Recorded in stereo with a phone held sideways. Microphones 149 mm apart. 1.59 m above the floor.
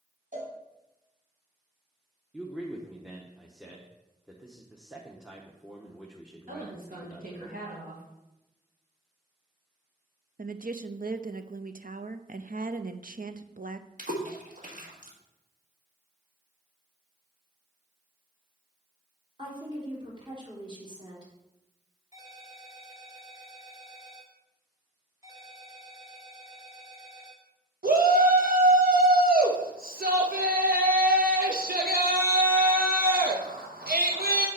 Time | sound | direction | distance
0.3 | a cowbell | 60° right (ahead or behind) | 3 m
2.3 | a man speaking | 5° right (ahead or behind) | 1.0 m
6.5 | a woman speaking | 70° right (ahead or behind) | 1.9 m
10.4 | a woman speaking | 70° right (ahead or behind) | 0.6 m
14.0 | a splash | 60° right (ahead or behind) | 1.6 m
19.4 | a woman speaking | 35° right (ahead or behind) | 4 m
22.1 | a ringtone | 20° right (ahead or behind) | 5 m
27.8 | a shout | 90° right | 2 m